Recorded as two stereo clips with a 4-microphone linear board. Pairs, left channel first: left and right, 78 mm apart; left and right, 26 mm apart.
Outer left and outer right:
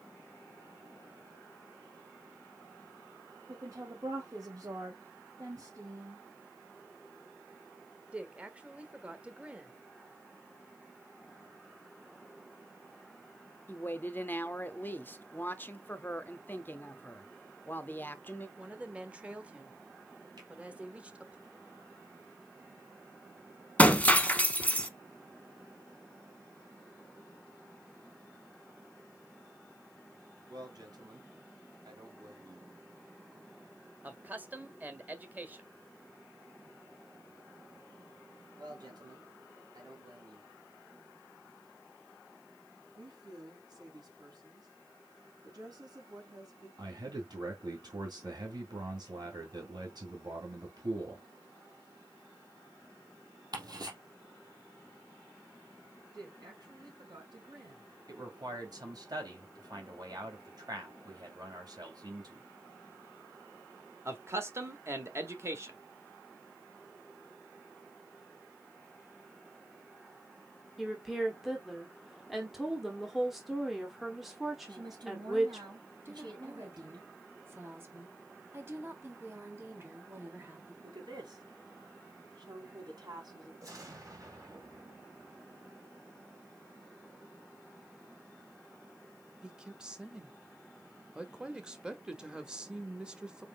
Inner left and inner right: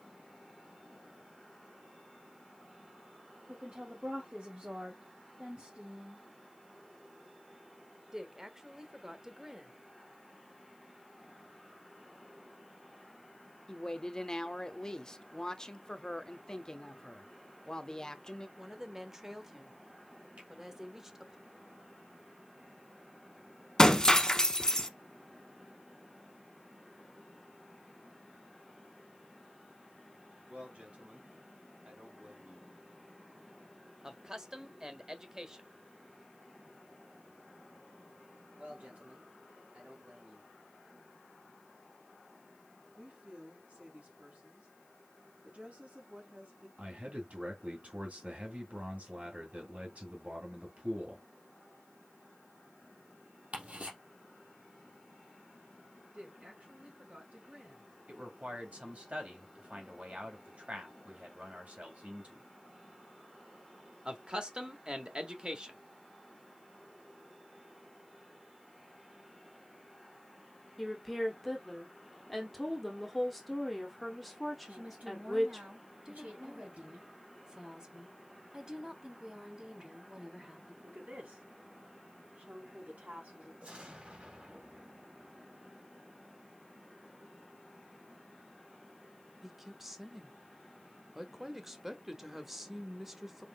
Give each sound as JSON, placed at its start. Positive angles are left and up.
{"t": 3.5, "sound": "a woman speaking", "side_deg": -50, "distance_m": 2.0}
{"t": 8.1, "sound": "a woman speaking", "side_deg": -20, "distance_m": 1.0}
{"t": 13.7, "sound": "a woman speaking", "side_deg": 25, "distance_m": 0.8}
{"t": 18.6, "sound": "a woman speaking", "side_deg": -15, "distance_m": 1.1}
{"t": 20.4, "sound": "a finger snap", "side_deg": -70, "distance_m": 3.0}
{"t": 23.8, "sound": "breaking glass", "side_deg": 20, "distance_m": 1.1}
{"t": 30.5, "sound": "a man speaking", "side_deg": -65, "distance_m": 3.0}
{"t": 34.0, "sound": "a man speaking", "side_deg": -25, "distance_m": 1.3}
{"t": 38.6, "sound": "a man speaking", "side_deg": -65, "distance_m": 4.0}
{"t": 42.9, "sound": "a woman speaking", "side_deg": -70, "distance_m": 4.0}
{"t": 46.8, "sound": "a man speaking", "side_deg": -75, "distance_m": 2.5}
{"t": 53.5, "sound": "ticking", "side_deg": -65, "distance_m": 3.5}
{"t": 56.1, "sound": "a woman speaking", "side_deg": -80, "distance_m": 4.5}
{"t": 58.1, "sound": "a man speaking", "side_deg": -65, "distance_m": 3.0}
{"t": 64.0, "sound": "a man speaking", "side_deg": -40, "distance_m": 1.5}
{"t": 70.8, "sound": "a woman speaking", "side_deg": -5, "distance_m": 1.4}
{"t": 74.7, "sound": "a woman speaking", "side_deg": -80, "distance_m": 5.0}
{"t": 76.0, "sound": "a woman speaking", "side_deg": -35, "distance_m": 3.0}
{"t": 80.8, "sound": "a woman speaking", "side_deg": -75, "distance_m": 4.0}
{"t": 83.6, "sound": "an explosion", "side_deg": -50, "distance_m": 3.0}
{"t": 89.4, "sound": "a woman speaking", "side_deg": -10, "distance_m": 1.2}